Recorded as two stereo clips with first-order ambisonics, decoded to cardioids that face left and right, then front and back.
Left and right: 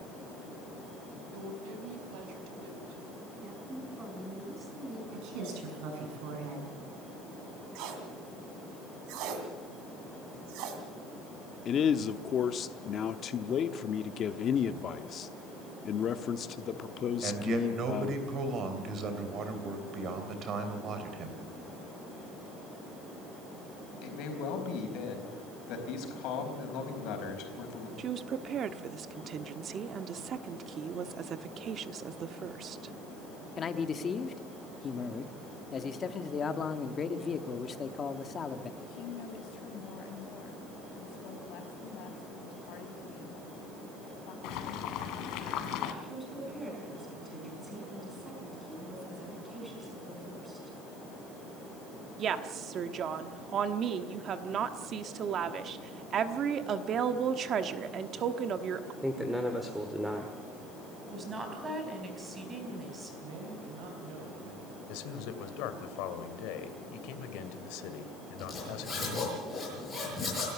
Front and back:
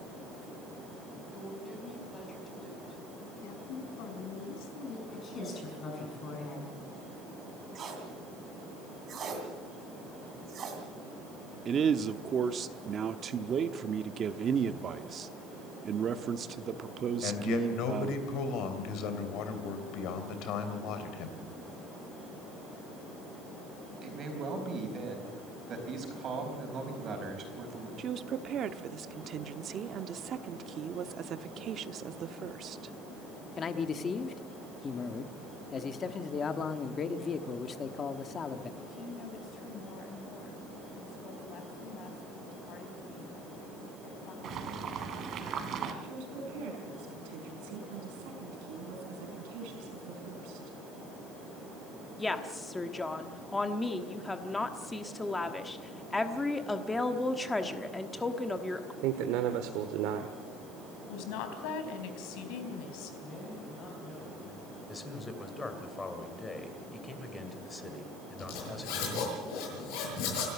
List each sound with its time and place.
1.3 s a woman speaking: 75° right, 4 m
3.4 s a woman speaking: 20° right, 4 m
5.1 s a woman speaking: 60° right, 6.5 m
7.8 s tape being pulled: 120° right, 2.5 m
11.7 s a man speaking: 130° left, 0.8 m
17.2 s a man speaking: 35° right, 3 m
24.0 s a man speaking: 120° left, 4 m
28.0 s a woman speaking: 135° right, 0.8 m
33.6 s a man speaking: 45° left, 1.0 m
38.8 s a woman speaking: 55° left, 4 m
44.4 s boiling: 125° left, 2 m
46.0 s a woman speaking: 170° right, 5 m
52.2 s a woman speaking: 70° right, 1.1 m
59.0 s a man speaking: 175° right, 1.4 m
61.1 s a woman speaking: 15° right, 3.5 m
63.2 s a man speaking: 70° right, 3 m
64.9 s a man speaking: 75° left, 2 m
68.4 s a zipper: 15° left, 8.5 m